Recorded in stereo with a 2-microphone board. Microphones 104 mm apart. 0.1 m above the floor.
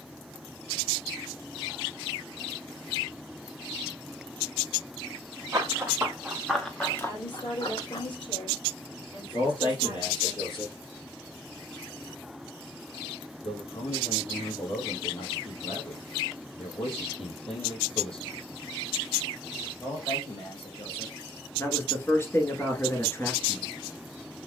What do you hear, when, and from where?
5.5 s running footsteps: 30° right (ahead or behind), 1.4 m; by 8.0 s 55° left (ahead or behind), 1.3 m
7.0 s a woman speaking: 45° left (ahead or behind), 2.5 m
9.3 s a man speaking: 50° left (ahead or behind), 3 m
13.4 s a man speaking: 60° left (ahead or behind), 3.5 m
19.8 s a man speaking: 50° left (ahead or behind), 4.5 m
21.6 s a man speaking: 25° left (ahead or behind), 1.2 m